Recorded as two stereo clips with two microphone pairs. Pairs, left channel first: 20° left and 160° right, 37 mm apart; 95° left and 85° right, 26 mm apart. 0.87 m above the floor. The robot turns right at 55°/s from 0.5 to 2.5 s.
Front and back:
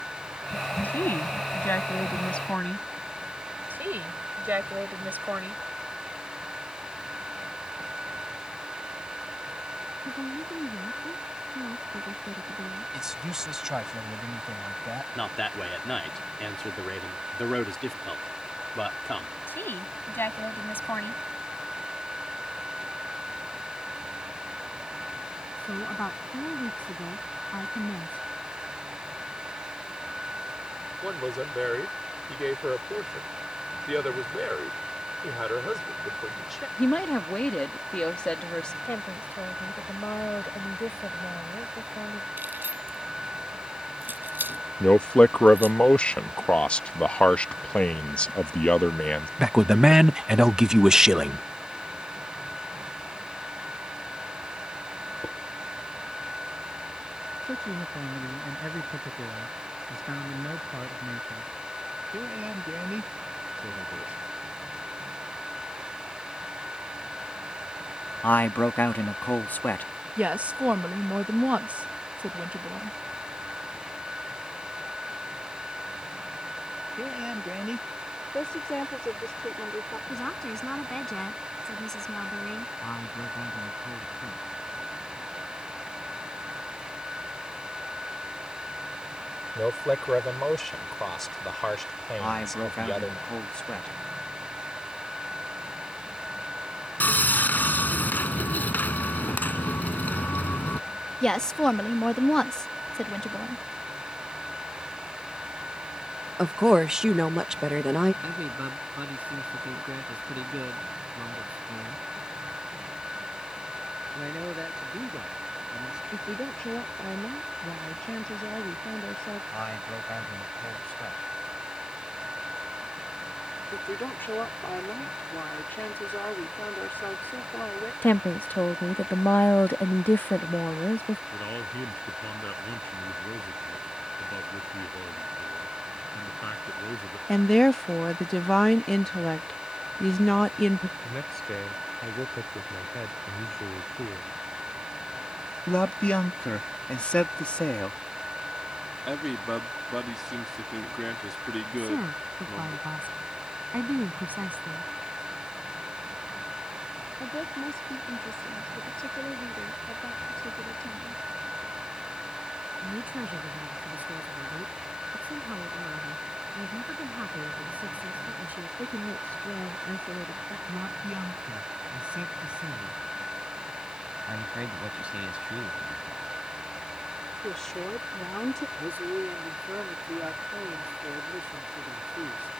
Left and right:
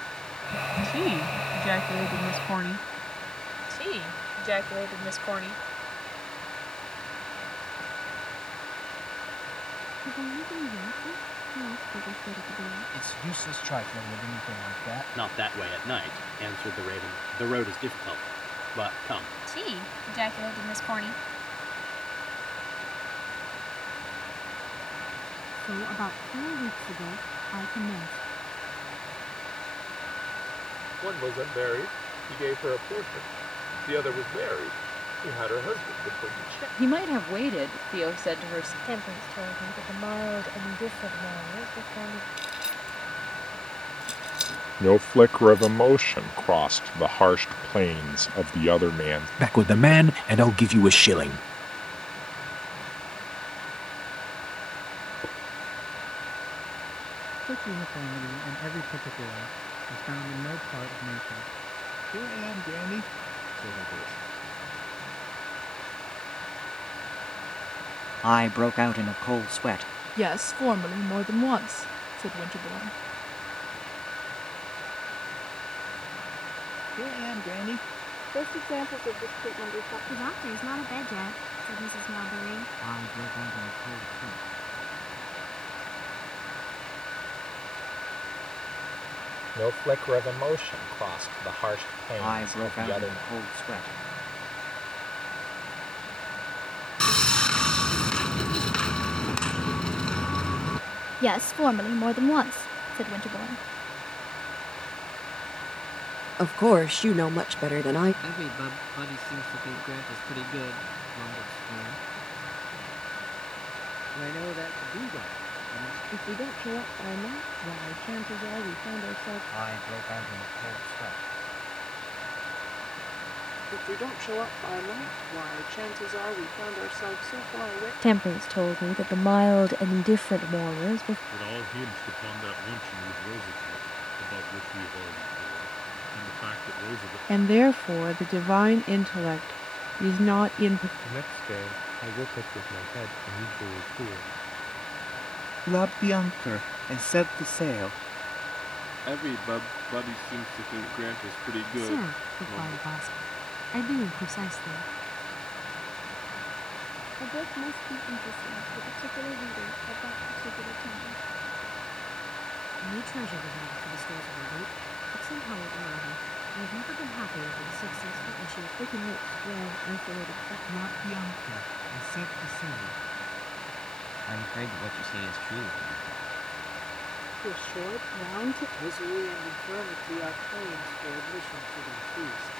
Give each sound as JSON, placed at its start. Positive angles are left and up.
{"t": 0.8, "sound": "a woman speaking", "azimuth_deg": -10}
{"t": 3.7, "sound": "a woman speaking", "azimuth_deg": 175}
{"t": 10.1, "sound": "a woman speaking", "azimuth_deg": -25}
{"t": 12.9, "sound": "a man speaking", "azimuth_deg": 125}
{"t": 15.2, "sound": "a man speaking", "azimuth_deg": -55}
{"t": 19.5, "sound": "a woman speaking", "azimuth_deg": 10}
{"t": 25.6, "sound": "a woman speaking", "azimuth_deg": 70}
{"t": 31.0, "sound": "a woman speaking", "azimuth_deg": -75}
{"t": 36.8, "sound": "a woman speaking", "azimuth_deg": -35}
{"t": 38.9, "sound": "a woman speaking", "azimuth_deg": 20}
{"t": 42.4, "sound": "keys jangling", "azimuth_deg": -145}
{"t": 44.8, "sound": "a man speaking", "azimuth_deg": 75}
{"t": 49.4, "sound": "a man speaking", "azimuth_deg": -125}
{"t": 55.2, "sound": "dishes clattering", "azimuth_deg": 65}
{"t": 57.4, "sound": "a man speaking", "azimuth_deg": 110}
{"t": 62.1, "sound": "a man speaking", "azimuth_deg": 150}
{"t": 68.2, "sound": "a man speaking", "azimuth_deg": 45}
{"t": 70.2, "sound": "a woman speaking", "azimuth_deg": -140}
{"t": 77.0, "sound": "a man speaking", "azimuth_deg": 135}
{"t": 78.3, "sound": "a woman speaking", "azimuth_deg": 85}
{"t": 80.1, "sound": "a woman speaking", "azimuth_deg": 95}
{"t": 82.8, "sound": "a man speaking", "azimuth_deg": 70}
{"t": 89.5, "sound": "a man speaking", "azimuth_deg": -60}
{"t": 92.2, "sound": "a man speaking", "azimuth_deg": 80}
{"t": 97.0, "sound": "sawing", "azimuth_deg": 45}
{"t": 101.2, "sound": "a woman speaking", "azimuth_deg": 90}
{"t": 106.4, "sound": "a woman speaking", "azimuth_deg": -125}
{"t": 108.2, "sound": "a man speaking", "azimuth_deg": 165}
{"t": 114.2, "sound": "a man speaking", "azimuth_deg": 135}
{"t": 116.1, "sound": "a woman speaking", "azimuth_deg": 85}
{"t": 119.5, "sound": "a man speaking", "azimuth_deg": 75}
{"t": 123.7, "sound": "a woman speaking", "azimuth_deg": 25}
{"t": 128.0, "sound": "a woman speaking", "azimuth_deg": 30}
{"t": 131.3, "sound": "a man speaking", "azimuth_deg": 0}
{"t": 137.3, "sound": "a woman speaking", "azimuth_deg": -50}
{"t": 141.0, "sound": "a man speaking", "azimuth_deg": 100}
{"t": 145.7, "sound": "a man speaking", "azimuth_deg": 70}
{"t": 149.1, "sound": "a man speaking", "azimuth_deg": -80}
{"t": 151.8, "sound": "a woman speaking", "azimuth_deg": 170}
{"t": 157.2, "sound": "a woman speaking", "azimuth_deg": 85}
{"t": 162.8, "sound": "a woman speaking", "azimuth_deg": 160}
{"t": 168.8, "sound": "a woman speaking", "azimuth_deg": 70}
{"t": 170.7, "sound": "a man speaking", "azimuth_deg": 145}
{"t": 174.3, "sound": "a man speaking", "azimuth_deg": 145}
{"t": 177.4, "sound": "a woman speaking", "azimuth_deg": 95}
{"t": 178.8, "sound": "a man speaking", "azimuth_deg": -150}